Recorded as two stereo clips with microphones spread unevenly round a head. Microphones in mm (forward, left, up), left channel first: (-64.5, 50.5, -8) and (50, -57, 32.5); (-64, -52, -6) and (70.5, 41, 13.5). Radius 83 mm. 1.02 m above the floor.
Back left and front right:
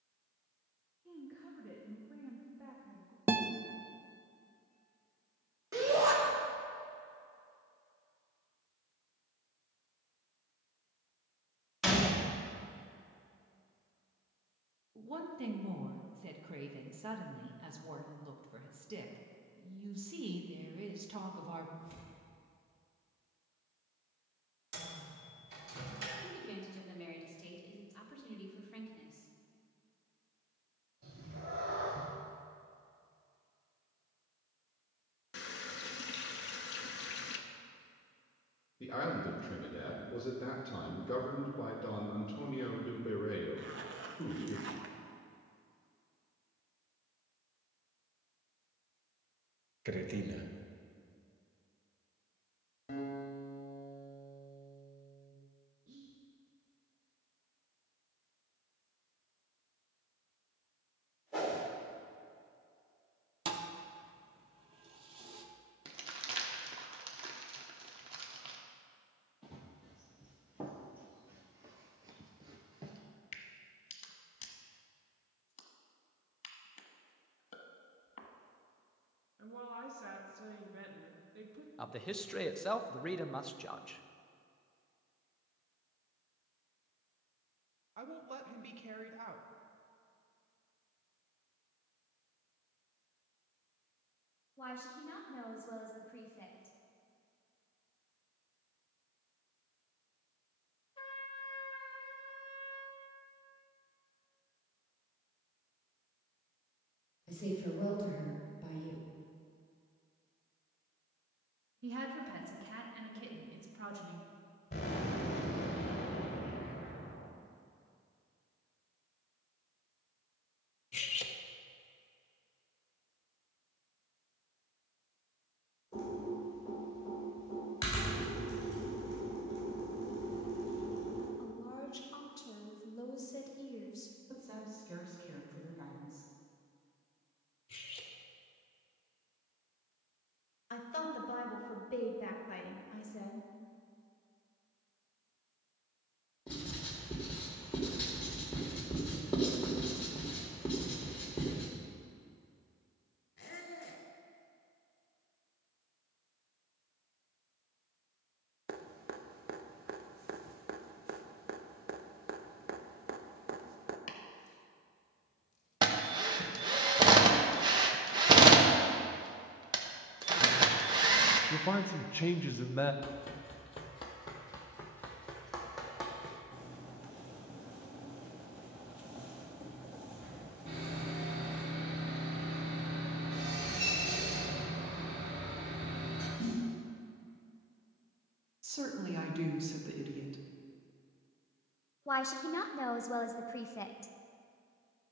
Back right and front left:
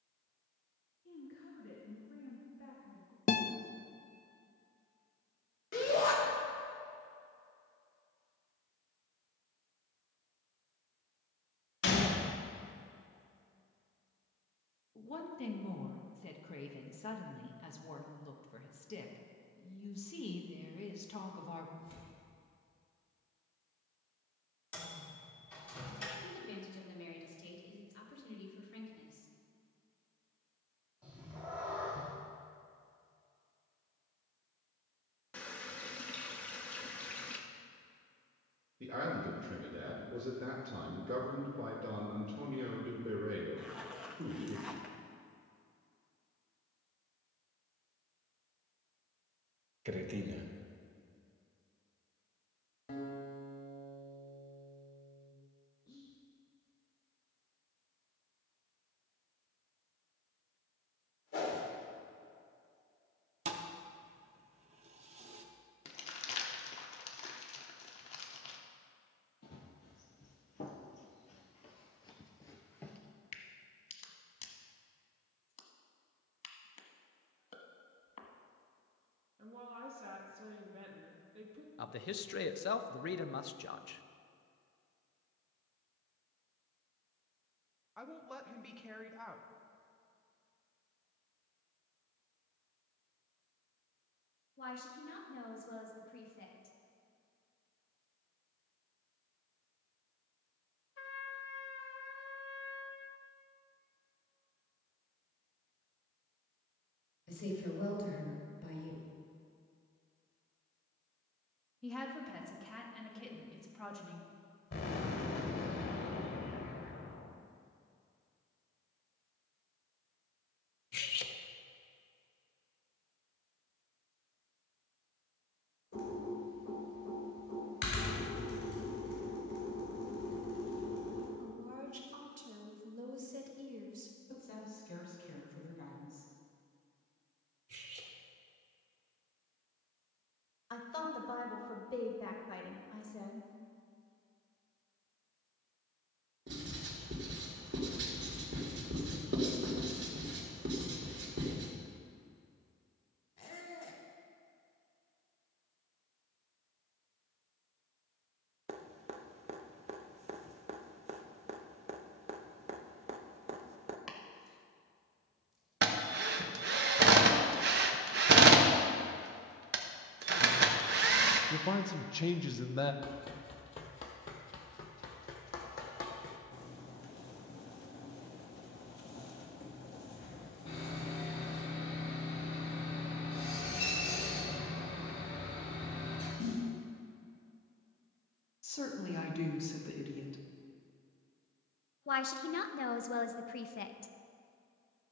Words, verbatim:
He uncovered it and ran back like a "One thing more," said Craven suddenly, as Wharton looked for his stick. "You see, there is talk of our One advantage of the married estate is its opportunity for frankness. The island of Trinidad was at that time governed by Don Antonio de Berreo, who, if you Cretina. And while I sat studying Ventnor, they put... Of the history itself, the reader must judge. I won't let him be carried out. Why should he not know as well as the prefect? I say farewell to her by you. He had for pets a cat and a kitten, its progeny. A large otter with low-set ears puts out scarce caring for their gardens. I thought the Bible forbade backbiting, I said. You'll find some changes in that. Certainly I do, said the idiot. Why should he not know as well as the prefect?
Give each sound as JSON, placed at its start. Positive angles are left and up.
{"t": 1.1, "sound": "a woman speaking", "azimuth_deg": -130, "distance_m": 1.4}
{"t": 3.3, "sound": "a guitar", "azimuth_deg": -125, "distance_m": 0.5}
{"t": 5.7, "sound": "a shout", "azimuth_deg": -115, "distance_m": 2.5}
{"t": 11.8, "sound": "a gunshot", "azimuth_deg": -135, "distance_m": 1.7}
{"t": 14.9, "sound": "a woman speaking", "azimuth_deg": -100, "distance_m": 1.2}
{"t": 21.8, "sound": "tearing paper", "azimuth_deg": -90, "distance_m": 3.0}
{"t": 24.7, "sound": "a microwave", "azimuth_deg": -65, "distance_m": 3.0}
{"t": 26.2, "sound": "a woman speaking", "azimuth_deg": -140, "distance_m": 2.0}
{"t": 31.0, "sound": "a cat meowing", "azimuth_deg": -45, "distance_m": 3.0}
{"t": 35.3, "sound": "a running tap", "azimuth_deg": 135, "distance_m": 0.8}
{"t": 38.8, "sound": "a man speaking", "azimuth_deg": 80, "distance_m": 1.2}
{"t": 43.6, "sound": "a zipper", "azimuth_deg": -50, "distance_m": 0.9}
{"t": 49.9, "sound": "a man speaking", "azimuth_deg": -10, "distance_m": 1.0}
{"t": 52.9, "sound": "a guitar", "azimuth_deg": 180, "distance_m": 1.7}
{"t": 55.9, "sound": "whispering", "azimuth_deg": -85, "distance_m": 1.0}
{"t": 61.3, "sound": "a whoosh", "azimuth_deg": -130, "distance_m": 2.5}
{"t": 63.5, "sound": "a thud", "azimuth_deg": 0, "distance_m": 0.8}
{"t": 65.8, "sound": "crumpling", "azimuth_deg": -95, "distance_m": 1.1}
{"t": 69.4, "sound": "running footsteps", "azimuth_deg": -125, "distance_m": 2.0}
{"t": 73.3, "sound": "a crack", "azimuth_deg": 180, "distance_m": 1.2}
{"t": 79.4, "sound": "a woman speaking", "azimuth_deg": -20, "distance_m": 1.2}
{"t": 81.8, "sound": "a man speaking", "azimuth_deg": -140, "distance_m": 0.6}
{"t": 88.0, "sound": "a woman speaking", "azimuth_deg": -60, "distance_m": 0.7}
{"t": 94.6, "sound": "a woman speaking", "azimuth_deg": -155, "distance_m": 1.8}
{"t": 101.0, "sound": "a trumpet", "azimuth_deg": -160, "distance_m": 0.9}
{"t": 107.3, "sound": "a woman speaking", "azimuth_deg": -160, "distance_m": 3.0}
{"t": 111.8, "sound": "a woman speaking", "azimuth_deg": -60, "distance_m": 1.7}
{"t": 114.7, "sound": "an explosion", "azimuth_deg": -175, "distance_m": 2.0}
{"t": 120.9, "sound": "cutlery clinking", "azimuth_deg": -175, "distance_m": 0.7}
{"t": 125.9, "sound": "typing on a keyboard", "azimuth_deg": -155, "distance_m": 4.5}
{"t": 131.4, "sound": "a woman speaking", "azimuth_deg": 75, "distance_m": 1.5}
{"t": 134.3, "sound": "a woman speaking", "azimuth_deg": -110, "distance_m": 3.5}
{"t": 137.7, "sound": "cutlery clinking", "azimuth_deg": 80, "distance_m": 1.2}
{"t": 140.7, "sound": "a woman speaking", "azimuth_deg": 155, "distance_m": 1.3}
{"t": 146.5, "sound": "writing", "azimuth_deg": 55, "distance_m": 1.8}
{"t": 153.4, "sound": "a squeak", "azimuth_deg": 160, "distance_m": 1.5}
{"t": 158.7, "sound": "dripping", "azimuth_deg": -10, "distance_m": 0.6}
{"t": 164.1, "sound": "chopping", "azimuth_deg": 125, "distance_m": 1.2}
{"t": 165.8, "sound": "a drill", "azimuth_deg": 25, "distance_m": 0.8}
{"t": 171.5, "sound": "a man speaking", "azimuth_deg": -175, "distance_m": 0.6}
{"t": 173.0, "sound": "running footsteps", "azimuth_deg": 155, "distance_m": 1.2}
{"t": 176.5, "sound": "boiling", "azimuth_deg": -130, "distance_m": 2.0}
{"t": 180.7, "sound": "sawing", "azimuth_deg": -90, "distance_m": 3.5}
{"t": 186.4, "sound": "a snare drum", "azimuth_deg": -140, "distance_m": 4.0}
{"t": 188.6, "sound": "a woman speaking", "azimuth_deg": -95, "distance_m": 1.4}
{"t": 192.1, "sound": "a woman speaking", "azimuth_deg": -160, "distance_m": 0.6}